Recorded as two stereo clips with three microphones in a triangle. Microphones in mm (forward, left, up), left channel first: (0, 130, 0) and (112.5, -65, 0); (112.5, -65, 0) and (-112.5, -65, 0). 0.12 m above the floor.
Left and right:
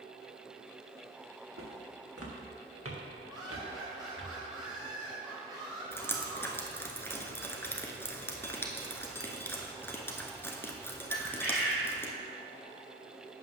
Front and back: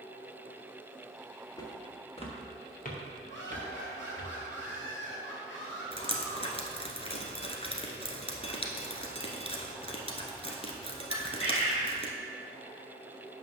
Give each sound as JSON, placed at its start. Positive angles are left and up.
{"t": 1.6, "sound": "footsteps", "azimuth_deg": -75, "distance_m": 2.5}
{"t": 3.3, "sound": "laughter", "azimuth_deg": 5, "distance_m": 1.8}
{"t": 5.9, "sound": "dripping", "azimuth_deg": 45, "distance_m": 0.9}
{"t": 11.1, "sound": "a bird", "azimuth_deg": -95, "distance_m": 1.7}